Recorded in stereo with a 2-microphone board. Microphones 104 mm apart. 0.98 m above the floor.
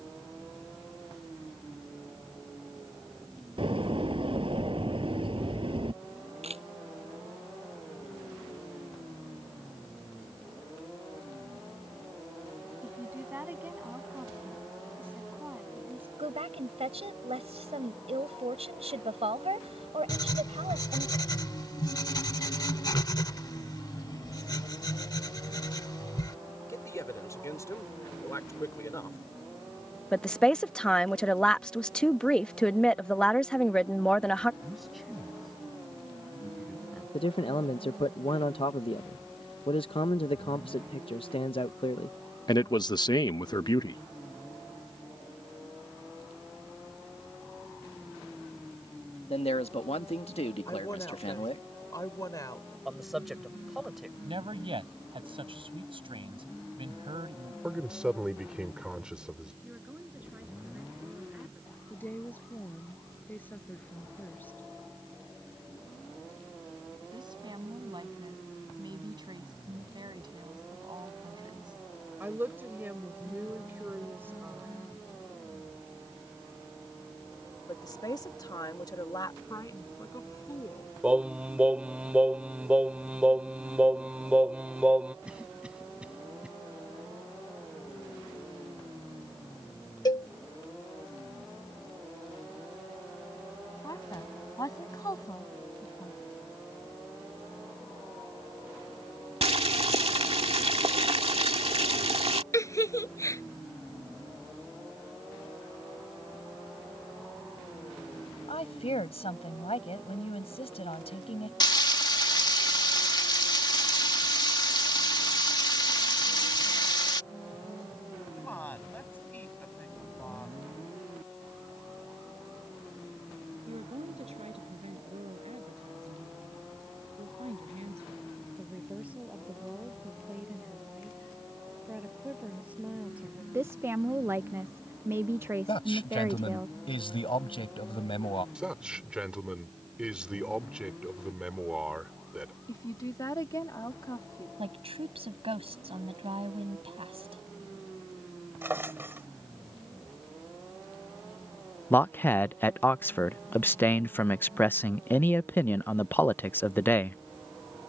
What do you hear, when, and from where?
3.6 s a door slam: 55° right (ahead or behind)
6.0 s a camera shutter: 85° right
12.8 s a woman speaking: 20° right (ahead or behind)
16.2 s a woman speaking: 75° right (ahead or behind)
20.1 s writing: 40° left (ahead or behind)
26.7 s a man speaking: 30° left (ahead or behind)
30.1 s a woman speaking: 10° left (ahead or behind)
34.6 s a man speaking: centre (ahead or behind)
37.1 s a man speaking: 60° left (ahead or behind)
42.5 s a man speaking: 45° left (ahead or behind)
49.3 s a man speaking: 75° left (ahead or behind)
50.6 s a woman speaking: 35° left (ahead or behind)
52.9 s a man speaking: centre (ahead or behind)
54.2 s a man speaking: 60° right (ahead or behind)
57.6 s a man speaking: 10° right (ahead or behind)
59.6 s a woman speaking: 15° right (ahead or behind)
61.9 s a woman speaking: 20° left (ahead or behind)
67.1 s a woman speaking: 45° right (ahead or behind)
72.2 s a woman speaking: 20° right (ahead or behind)
77.7 s a woman speaking: 40° left (ahead or behind)
79.5 s a woman speaking: 30° left (ahead or behind)
81.0 s singing: 10° right (ahead or behind)
85.2 s a cough: 10° right (ahead or behind)
90.0 s a cowbell: 40° left (ahead or behind)
93.8 s a woman speaking: 35° left (ahead or behind)
99.4 s boiling: 75° right (ahead or behind)
102.5 s a giggle: 30° left (ahead or behind)
108.5 s a woman speaking: 70° left (ahead or behind)
111.6 s frying: 45° left (ahead or behind)
118.4 s a woman speaking: 15° left (ahead or behind)
123.7 s a woman speaking: 85° right
128.6 s a woman speaking: 15° right (ahead or behind)
133.5 s a woman speaking: 20° right (ahead or behind)
135.7 s a man speaking: 55° left (ahead or behind)
138.6 s a man speaking: 10° right (ahead or behind)
142.7 s a woman speaking: 35° left (ahead or behind)
144.6 s a woman speaking: 65° right (ahead or behind)
148.6 s a drawer: 25° right (ahead or behind)
151.9 s a man speaking: 20° left (ahead or behind)